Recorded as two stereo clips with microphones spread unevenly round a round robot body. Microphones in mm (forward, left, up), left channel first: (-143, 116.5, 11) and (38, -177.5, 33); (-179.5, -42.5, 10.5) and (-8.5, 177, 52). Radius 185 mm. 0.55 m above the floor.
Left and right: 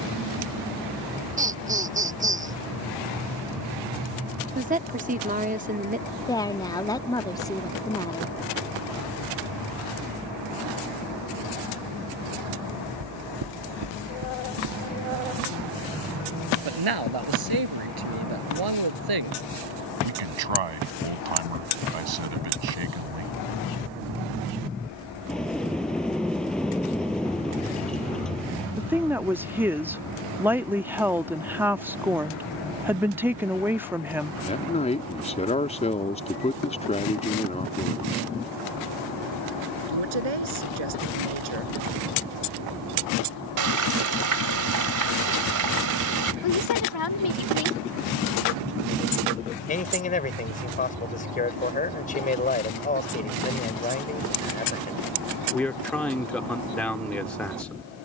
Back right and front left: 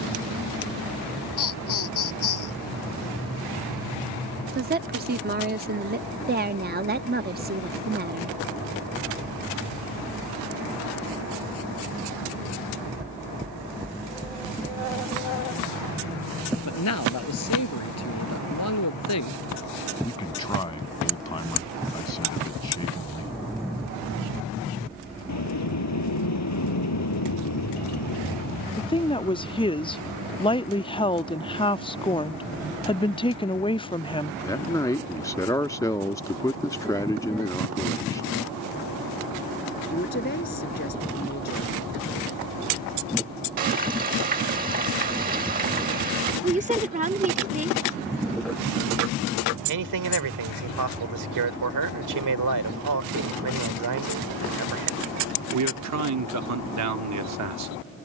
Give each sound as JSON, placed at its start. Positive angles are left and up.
{"t": 1.4, "sound": "laughter", "azimuth_deg": -125}
{"t": 4.5, "sound": "a woman speaking", "azimuth_deg": 0}
{"t": 6.3, "sound": "a woman speaking", "azimuth_deg": 65}
{"t": 13.0, "sound": "knocking", "azimuth_deg": -30}
{"t": 16.6, "sound": "a man speaking", "azimuth_deg": -80}
{"t": 20.0, "sound": "a man speaking", "azimuth_deg": -50}
{"t": 25.3, "sound": "a sliding door", "azimuth_deg": -150}
{"t": 28.8, "sound": "a woman speaking", "azimuth_deg": -145}
{"t": 34.4, "sound": "a man speaking", "azimuth_deg": 175}
{"t": 39.9, "sound": "a woman speaking", "azimuth_deg": -65}
{"t": 43.6, "sound": "frying", "azimuth_deg": -15}
{"t": 46.4, "sound": "a woman speaking", "azimuth_deg": 120}
{"t": 49.7, "sound": "a man speaking", "azimuth_deg": 55}
{"t": 55.5, "sound": "a man speaking", "azimuth_deg": 35}